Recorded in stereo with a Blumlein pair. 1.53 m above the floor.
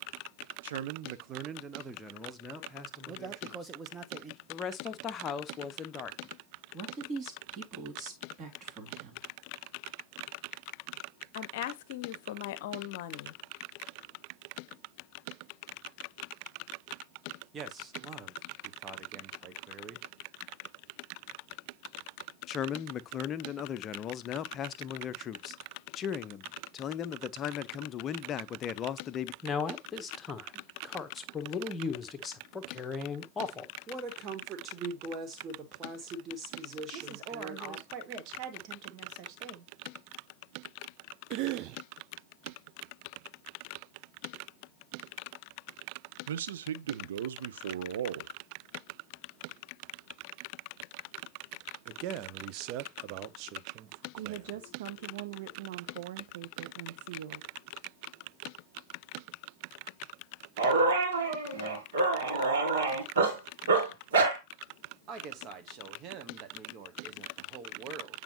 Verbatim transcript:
Sherman, McClernand, and other generals now passed among their troops. Because it was not the... The rest of the house was in dark. What did these people expect from him? I'm asking you for my own money. Yes, love, he thought again quite clearly. Sherman, McClernand, and other generals now passed among their troops, cheering them, telling them that the time had come to win back what they had lost the day before. Now at this time, carts were little used except for carrying offal. What a comfort to be blessed with a placid disposition. Missus Orr, who was quite rich, had attempted no such thing. Missus Higdon goes before all. Again, we set about searching for clams. We had just come to one written on foreign paper and sealed. I guess I'd show him that New York isn't the whole world.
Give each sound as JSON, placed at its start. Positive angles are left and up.
{"t": 0.6, "sound": "a man speaking", "azimuth_deg": -60, "distance_m": 0.7}
{"t": 3.1, "sound": "a man speaking", "azimuth_deg": -15, "distance_m": 1.3}
{"t": 4.5, "sound": "a woman speaking", "azimuth_deg": 25, "distance_m": 0.8}
{"t": 6.7, "sound": "a man speaking", "azimuth_deg": -25, "distance_m": 3.0}
{"t": 11.3, "sound": "a woman speaking", "azimuth_deg": 50, "distance_m": 0.8}
{"t": 17.5, "sound": "a man speaking", "azimuth_deg": -20, "distance_m": 1.4}
{"t": 22.5, "sound": "a man speaking", "azimuth_deg": 30, "distance_m": 0.6}
{"t": 29.4, "sound": "a man speaking", "azimuth_deg": 20, "distance_m": 1.3}
{"t": 33.9, "sound": "a woman speaking", "azimuth_deg": -25, "distance_m": 2.5}
{"t": 36.9, "sound": "a woman speaking", "azimuth_deg": -40, "distance_m": 1.9}
{"t": 41.3, "sound": "a cough", "azimuth_deg": -40, "distance_m": 0.6}
{"t": 46.3, "sound": "a man speaking", "azimuth_deg": -60, "distance_m": 0.6}
{"t": 51.9, "sound": "a man speaking", "azimuth_deg": -40, "distance_m": 0.9}
{"t": 54.2, "sound": "a woman speaking", "azimuth_deg": -55, "distance_m": 0.7}
{"t": 60.6, "sound": "a dog barking", "azimuth_deg": -65, "distance_m": 4.0}
{"t": 65.1, "sound": "a woman speaking", "azimuth_deg": -35, "distance_m": 1.6}